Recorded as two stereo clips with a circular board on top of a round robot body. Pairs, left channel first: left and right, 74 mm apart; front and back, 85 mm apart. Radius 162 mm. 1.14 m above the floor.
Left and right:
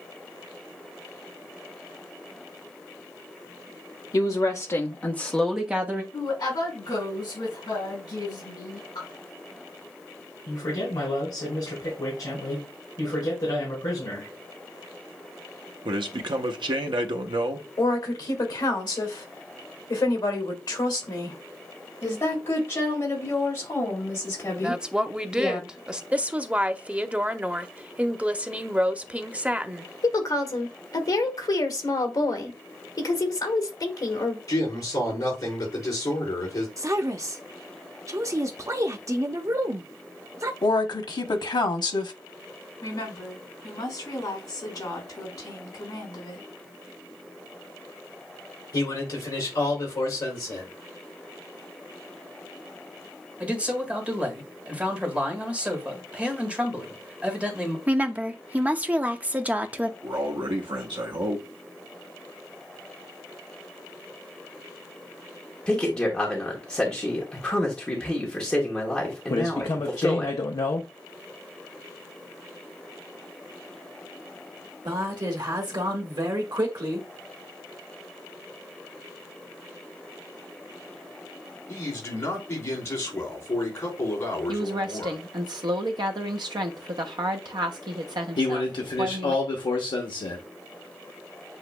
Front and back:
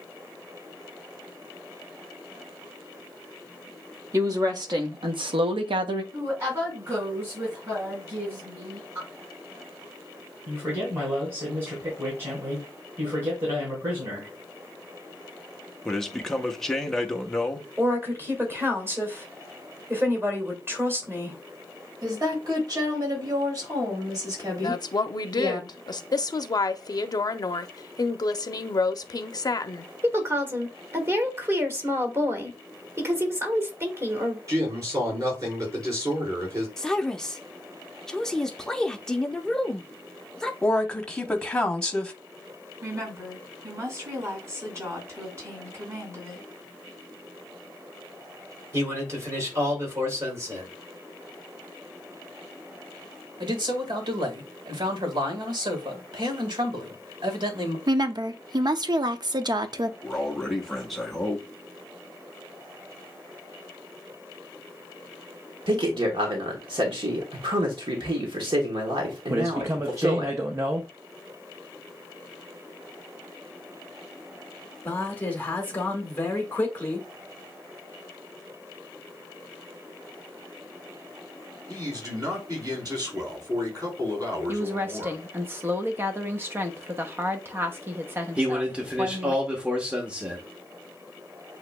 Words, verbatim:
He was resting and slowly gathering. Whoever goes with her gives me up. You forget, my love, said Mister Pickwick gently. You forget that I am a prisoner. What has become of Jane, I don't know. Or I could keep accounts if, if anybody would trust me. Is that good gentleman of yours home, Missus Kebby? That's what we did. Yeah. This was why Theodora North, in glistening rose-pink satin. People called him a very queer small boy, because he was always thinking or... Jim saw nothing but the disorder of his... Cyrus! Josie is play acting in the room. That... Or I could keep accounts if... Remember, you must relax the jaw to obtain command of it. He wanted to finish all before sunset. I did so without delay, and found her lying on a sofa, pale and trembling, evidently... Remember, you must relax the jaw to a... We're all ready, friends, I hope. Take it, dear Avenant, said she. I promised to repay you for saving my life, and what now has become I of Jane, I don't know. But it has gone very quickly. Knees do not begin to swell for a couple of hours. He was resting more. and slowly gathering strength for the hard task he had set himself. He wanted to finish all before sunset.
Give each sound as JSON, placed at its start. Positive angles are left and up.
{"t": 4.1, "sound": "a woman speaking", "azimuth_deg": 130, "distance_m": 1.2}
{"t": 6.1, "sound": "a woman speaking", "azimuth_deg": 120, "distance_m": 4.0}
{"t": 10.5, "sound": "a man speaking", "azimuth_deg": 120, "distance_m": 2.5}
{"t": 15.8, "sound": "a man speaking", "azimuth_deg": -85, "distance_m": 0.7}
{"t": 17.8, "sound": "a woman speaking", "azimuth_deg": 120, "distance_m": 2.0}
{"t": 22.0, "sound": "a woman speaking", "azimuth_deg": 145, "distance_m": 3.0}
{"t": 24.6, "sound": "a woman speaking", "azimuth_deg": -15, "distance_m": 0.7}
{"t": 26.1, "sound": "a woman speaking", "azimuth_deg": -20, "distance_m": 0.7}
{"t": 30.0, "sound": "a woman speaking", "azimuth_deg": 125, "distance_m": 1.5}
{"t": 34.5, "sound": "a man speaking", "azimuth_deg": 130, "distance_m": 4.0}
{"t": 36.8, "sound": "a woman speaking", "azimuth_deg": -80, "distance_m": 0.7}
{"t": 40.6, "sound": "a woman speaking", "azimuth_deg": 80, "distance_m": 0.9}
{"t": 42.8, "sound": "a woman speaking", "azimuth_deg": 125, "distance_m": 3.0}
{"t": 48.7, "sound": "a man speaking", "azimuth_deg": 130, "distance_m": 2.5}
{"t": 53.4, "sound": "a man speaking", "azimuth_deg": -165, "distance_m": 1.6}
{"t": 57.9, "sound": "a woman speaking", "azimuth_deg": -160, "distance_m": 0.7}
{"t": 60.0, "sound": "a man speaking", "azimuth_deg": -90, "distance_m": 0.9}
{"t": 65.7, "sound": "a man speaking", "azimuth_deg": 165, "distance_m": 1.3}
{"t": 69.3, "sound": "a man speaking", "azimuth_deg": 125, "distance_m": 0.5}
{"t": 74.8, "sound": "a man speaking", "azimuth_deg": -65, "distance_m": 1.7}
{"t": 81.7, "sound": "a man speaking", "azimuth_deg": 140, "distance_m": 3.0}
{"t": 84.5, "sound": "a woman speaking", "azimuth_deg": -115, "distance_m": 0.7}
{"t": 88.4, "sound": "a man speaking", "azimuth_deg": 105, "distance_m": 0.9}